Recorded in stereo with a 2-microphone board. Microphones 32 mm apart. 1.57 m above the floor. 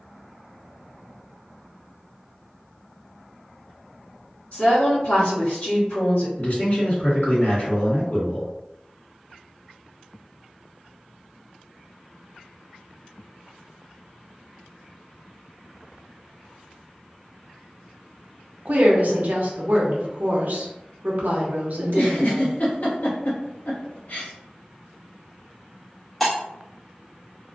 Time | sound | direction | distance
4.5 | a woman speaking | 55° left (ahead or behind) | 1.1 m
6.4 | a man speaking | 70° left (ahead or behind) | 1.3 m
18.6 | a woman speaking | 60° right (ahead or behind) | 0.7 m
21.8 | a giggle | 55° left (ahead or behind) | 0.9 m
26.2 | breaking glass | 5° left (ahead or behind) | 1.0 m